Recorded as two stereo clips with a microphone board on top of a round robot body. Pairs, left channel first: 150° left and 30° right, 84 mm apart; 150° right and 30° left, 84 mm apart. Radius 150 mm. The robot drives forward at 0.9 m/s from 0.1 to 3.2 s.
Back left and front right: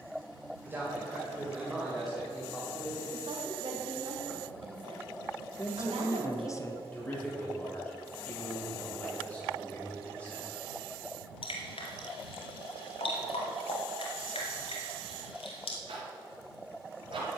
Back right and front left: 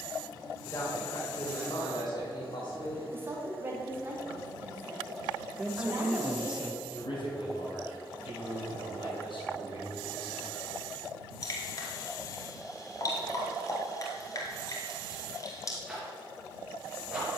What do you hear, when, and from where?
0.7 s a man speaking: 95° right, 2.5 m; by 3.0 s 135° right, 3.5 m
3.1 s a woman speaking: 30° right, 4 m
5.5 s a woman speaking: 110° left, 1.1 m
6.9 s a man speaking: 135° right, 5.5 m
11.4 s dripping: 160° left, 2 m
15.9 s a zipper: 55° right, 4 m